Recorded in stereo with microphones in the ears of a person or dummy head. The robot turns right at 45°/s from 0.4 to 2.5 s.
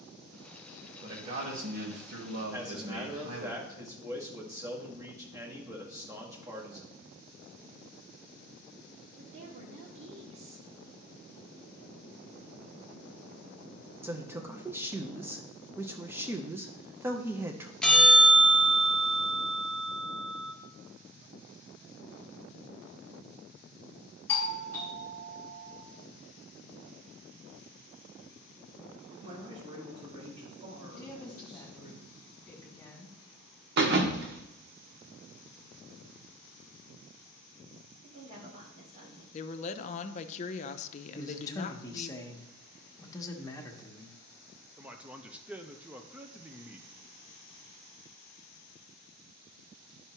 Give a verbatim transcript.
But a God is moved through love. As a matter of fact, his voice would seldom reach any but a staunch partisan. But there were no geese. So he took off his shoes, which were shoes, though he had... Tr- My eyes were able to range far. Dear Mister Thackeray, it began. I think I'm a botanist, honey. They were led on by curiosity, and His they did not believe... saying, what does it matter to me? Am I to understand that you are threatening me?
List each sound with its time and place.
1.0 s a man speaking: 160° right, 1.6 m; by 3.5 s 95° right, 1.6 m
2.5 s a man speaking: 15° right (ahead or behind), 1.6 m
9.2 s a woman speaking: 65° right (ahead or behind), 1.6 m
14.0 s a woman speaking: 15° right (ahead or behind), 0.7 m
17.8 s a bell: 5° left (ahead or behind), 0.6 m
24.3 s a doorbell: 15° left (ahead or behind), 1.8 m
29.1 s a man speaking: 30° right (ahead or behind), 3.5 m
31.0 s a woman speaking: 20° left (ahead or behind), 2.5 m
33.8 s a thud: 60° right (ahead or behind), 1.0 m
38.0 s a woman speaking: 45° right (ahead or behind), 3 m
39.3 s a woman speaking: 40° left (ahead or behind), 0.6 m
41.1 s a man speaking: 20° left (ahead or behind), 0.9 m
44.8 s a man speaking: 5° right (ahead or behind), 0.5 m